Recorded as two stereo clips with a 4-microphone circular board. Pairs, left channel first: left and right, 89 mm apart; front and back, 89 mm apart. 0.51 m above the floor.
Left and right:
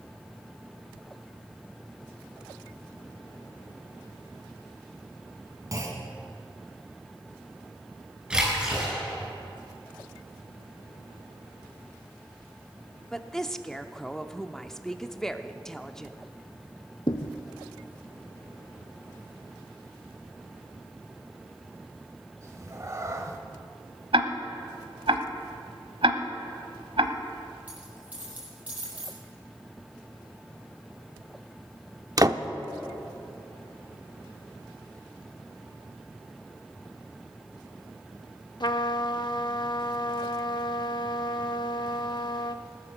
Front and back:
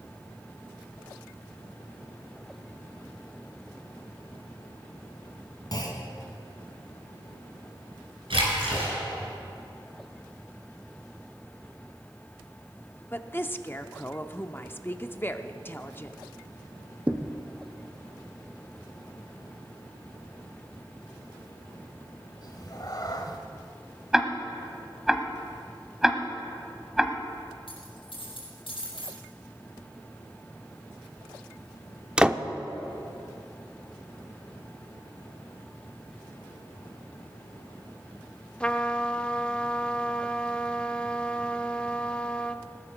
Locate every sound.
5.7 s a clunk: 40° right, 2.5 m
8.3 s a splash: 170° right, 7 m
13.1 s a woman speaking: 15° left, 0.7 m
17.1 s a thud: 110° left, 1.6 m
22.4 s a cat meowing: 35° right, 1.4 m
24.1 s ticking: 95° right, 1.0 m
27.7 s a dropped coin: 15° right, 5.5 m
32.2 s a door slam: 105° right, 0.6 m
38.6 s a trumpet: 75° left, 0.6 m